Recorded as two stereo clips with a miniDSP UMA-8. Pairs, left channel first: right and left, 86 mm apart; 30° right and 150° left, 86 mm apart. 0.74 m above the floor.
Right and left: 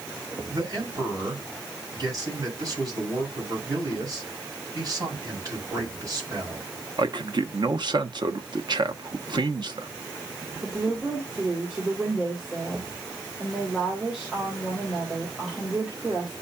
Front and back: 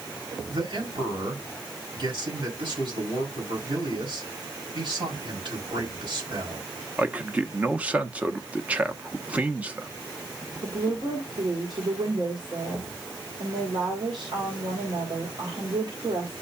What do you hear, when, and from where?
0.5 s a man speaking: 130° left, 5 m
7.0 s a man speaking: 80° left, 1.1 m
10.6 s a woman speaking: 165° left, 3 m